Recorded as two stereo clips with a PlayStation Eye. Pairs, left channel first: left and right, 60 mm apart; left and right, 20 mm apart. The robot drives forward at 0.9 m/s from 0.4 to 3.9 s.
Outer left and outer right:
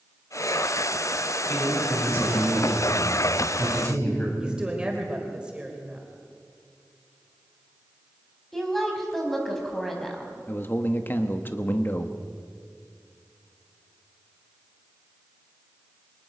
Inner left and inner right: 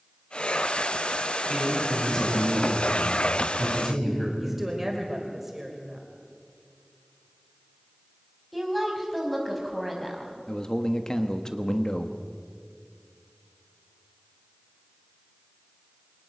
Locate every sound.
1.5 s a man speaking: 40° left (ahead or behind), 4 m; by 4.3 s 25° left (ahead or behind), 6 m
4.4 s a woman speaking: 15° right (ahead or behind), 4 m
8.5 s a woman speaking: 5° left (ahead or behind), 4.5 m
10.5 s a man speaking: 35° left (ahead or behind), 1.3 m